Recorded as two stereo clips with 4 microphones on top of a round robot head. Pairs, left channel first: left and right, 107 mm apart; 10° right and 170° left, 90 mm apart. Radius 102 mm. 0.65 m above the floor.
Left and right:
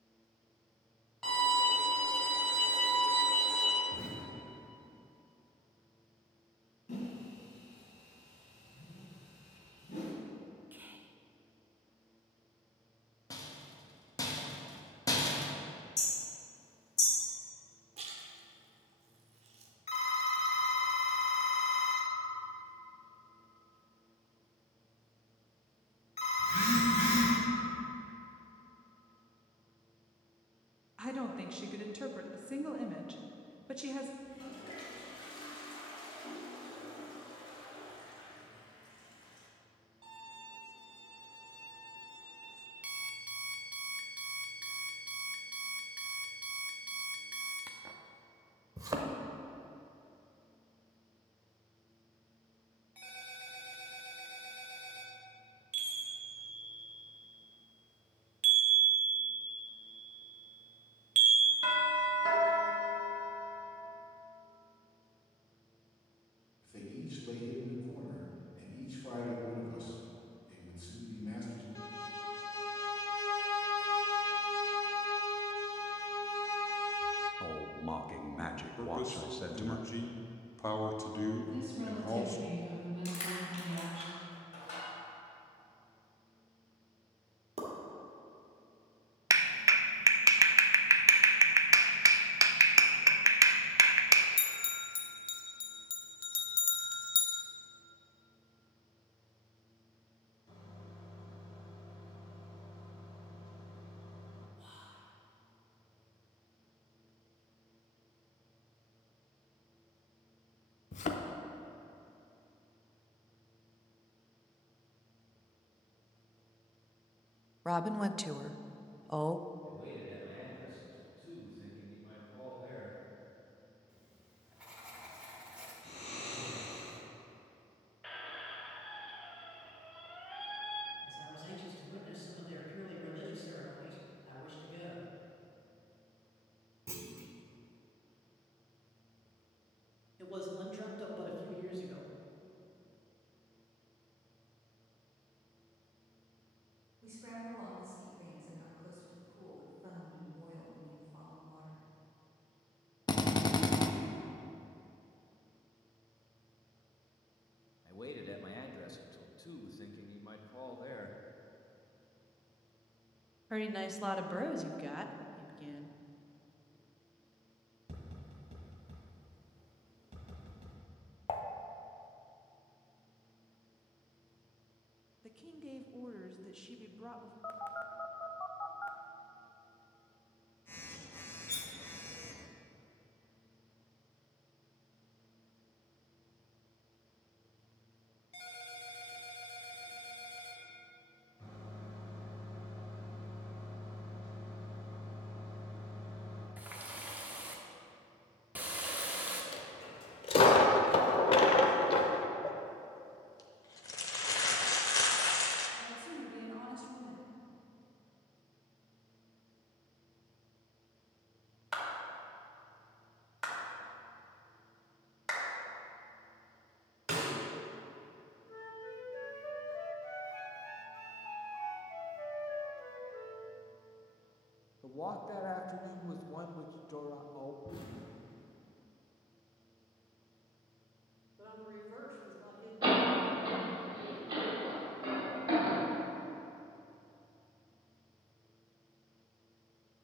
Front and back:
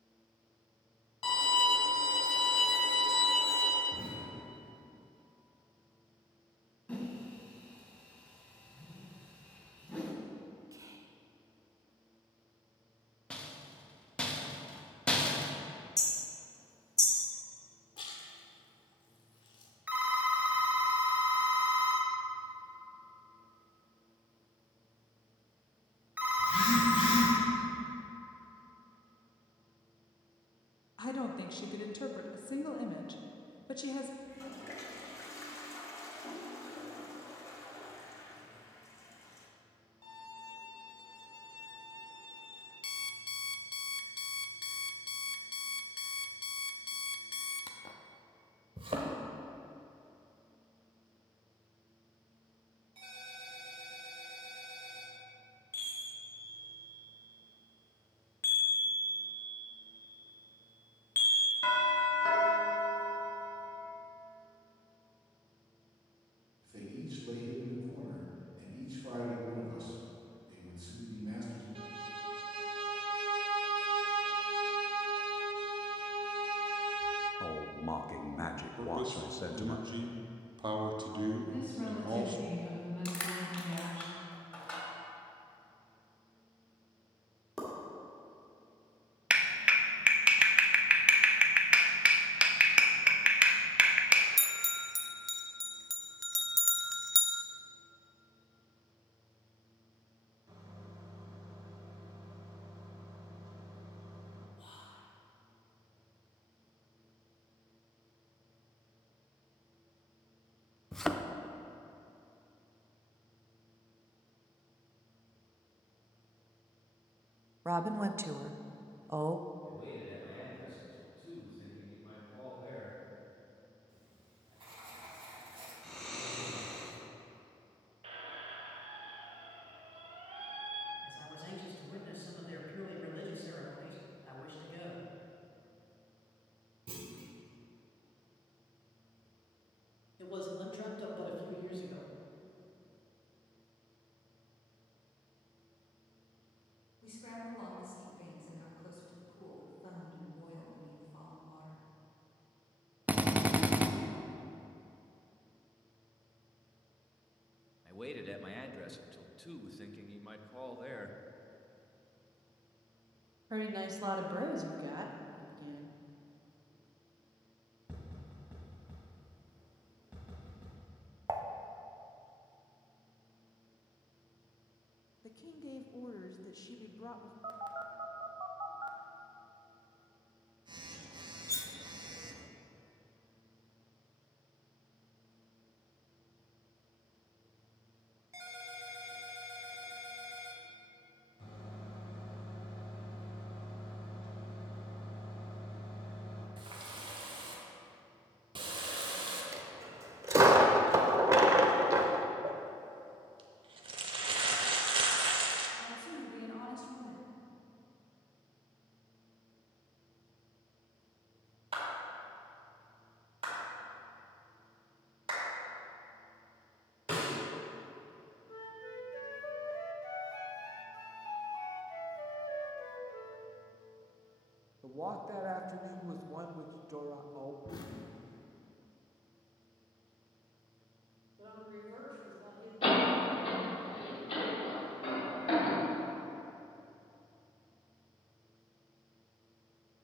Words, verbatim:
I don't think she could interpret a single image, but she has... Each lay hidden in the corner, and each fired at one of us. They would soon be masters. Oh, mocking magic, once I said to energy, power to do, and also. Robin went to her. Oh. Wait a minute, man. Sue was thinking you might fall there. As I was anxious to witness some of their purely religious ceremonies, I wish to go. It was undreamt of but a few years ago. We scrambled along the steep banks and got closer to the pool that funneled and boiled beneath the falling water. I waited at my address until two, thinking you might call there. Pretty nice lot of bros you've got, again. The king gave orders that she be brought with... The walk that afternoon was one which Dora opened. But on the reverse was not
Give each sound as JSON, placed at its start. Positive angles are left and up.
{"t": 1.2, "sound": "a violin", "azimuth_deg": 5, "distance_m": 2.0}
{"t": 3.9, "sound": "an explosion", "azimuth_deg": -175, "distance_m": 2.0}
{"t": 6.9, "sound": "a whoosh", "azimuth_deg": 65, "distance_m": 1.5}
{"t": 10.7, "sound": "whispering", "azimuth_deg": -155, "distance_m": 0.7}
{"t": 13.3, "sound": "a rattle", "azimuth_deg": 65, "distance_m": 1.2}
{"t": 16.0, "sound": "hammering", "azimuth_deg": 35, "distance_m": 2.5}
{"t": 18.0, "sound": "a splash", "azimuth_deg": -55, "distance_m": 0.6}
{"t": 19.9, "sound": "a phone ringing", "azimuth_deg": 100, "distance_m": 1.1}
{"t": 26.4, "sound": "a phone buzzing", "azimuth_deg": -20, "distance_m": 1.8}
{"t": 31.0, "sound": "a woman speaking", "azimuth_deg": -10, "distance_m": 0.8}
{"t": 34.2, "sound": "a toilet flushing", "azimuth_deg": 45, "distance_m": 1.5}
{"t": 40.0, "sound": "a violin", "azimuth_deg": -50, "distance_m": 1.9}
{"t": 42.8, "sound": "an alarm clock", "azimuth_deg": -10, "distance_m": 0.7}
{"t": 48.8, "sound": "a thud", "azimuth_deg": -145, "distance_m": 0.7}
{"t": 53.0, "sound": "a ringtone", "azimuth_deg": -165, "distance_m": 2.5}
{"t": 55.7, "sound": "a chime", "azimuth_deg": -75, "distance_m": 0.9}
{"t": 61.6, "sound": "a doorbell", "azimuth_deg": -45, "distance_m": 1.7}
{"t": 66.6, "sound": "a man speaking", "azimuth_deg": 155, "distance_m": 2.5}
{"t": 71.8, "sound": "a violin", "azimuth_deg": 150, "distance_m": 0.6}
{"t": 77.4, "sound": "a man speaking", "azimuth_deg": 10, "distance_m": 0.5}
{"t": 78.8, "sound": "a man speaking", "azimuth_deg": 150, "distance_m": 1.0}
{"t": 81.4, "sound": "a woman speaking", "azimuth_deg": -80, "distance_m": 2.0}
{"t": 83.0, "sound": "crushing", "azimuth_deg": 70, "distance_m": 2.0}
{"t": 87.6, "sound": "a pop", "azimuth_deg": -95, "distance_m": 1.7}
{"t": 89.3, "sound": "a clap", "azimuth_deg": -120, "distance_m": 0.6}
{"t": 94.4, "sound": "a bell", "azimuth_deg": 80, "distance_m": 0.7}
{"t": 100.5, "sound": "a microwave", "azimuth_deg": 135, "distance_m": 1.7}
{"t": 104.6, "sound": "whispering", "azimuth_deg": -5, "distance_m": 1.5}
{"t": 110.9, "sound": "a thud", "azimuth_deg": 75, "distance_m": 0.5}
{"t": 117.7, "sound": "a woman speaking", "azimuth_deg": -175, "distance_m": 0.5}
{"t": 119.6, "sound": "a man speaking", "azimuth_deg": 20, "distance_m": 3.5}
{"t": 123.9, "sound": "writing", "azimuth_deg": -170, "distance_m": 2.0}
{"t": 125.8, "sound": "snoring", "azimuth_deg": 75, "distance_m": 2.5}
{"t": 128.0, "sound": "a squeak", "azimuth_deg": 175, "distance_m": 0.9}
{"t": 131.0, "sound": "a man speaking", "azimuth_deg": 60, "distance_m": 3.0}
{"t": 136.9, "sound": "a clunk", "azimuth_deg": -155, "distance_m": 1.1}
{"t": 140.2, "sound": "a man speaking", "azimuth_deg": -5, "distance_m": 1.6}
{"t": 147.0, "sound": "a woman speaking", "azimuth_deg": -25, "distance_m": 2.0}
{"t": 153.1, "sound": "a drill", "azimuth_deg": 105, "distance_m": 0.6}
{"t": 157.8, "sound": "a man speaking", "azimuth_deg": 80, "distance_m": 0.8}
{"t": 163.5, "sound": "a woman speaking", "azimuth_deg": -175, "distance_m": 0.9}
{"t": 167.9, "sound": "tapping", "azimuth_deg": -110, "distance_m": 1.5}
{"t": 171.3, "sound": "dishes clattering", "azimuth_deg": 120, "distance_m": 0.7}
{"t": 175.2, "sound": "a woman speaking", "azimuth_deg": -10, "distance_m": 0.8}
{"t": 177.4, "sound": "a phone buzzing", "azimuth_deg": 155, "distance_m": 0.7}
{"t": 181.5, "sound": "cutlery clinking", "azimuth_deg": 40, "distance_m": 0.5}
{"t": 188.3, "sound": "a ringtone", "azimuth_deg": 120, "distance_m": 2.0}
{"t": 191.4, "sound": "a microwave", "azimuth_deg": 15, "distance_m": 2.5}
{"t": 196.6, "sound": "a running tap", "azimuth_deg": -165, "distance_m": 1.2}
{"t": 199.5, "sound": "a dropped coin", "azimuth_deg": 120, "distance_m": 0.5}
{"t": 202.4, "sound": "crumpling", "azimuth_deg": 150, "distance_m": 0.8}
{"t": 205.8, "sound": "a woman speaking", "azimuth_deg": -50, "distance_m": 1.4}
{"t": 211.7, "sound": "a clap", "azimuth_deg": 180, "distance_m": 2.5}
{"t": 217.1, "sound": "a snare drum", "azimuth_deg": -90, "distance_m": 1.9}
{"t": 218.5, "sound": "a flute", "azimuth_deg": 30, "distance_m": 1.1}
{"t": 224.8, "sound": "a man speaking", "azimuth_deg": 135, "distance_m": 0.9}
{"t": 227.7, "sound": "an explosion", "azimuth_deg": 35, "distance_m": 0.6}
{"t": 231.4, "sound": "a woman speaking", "azimuth_deg": -155, "distance_m": 2.5}
{"t": 232.8, "sound": "a door slam", "azimuth_deg": -30, "distance_m": 2.5}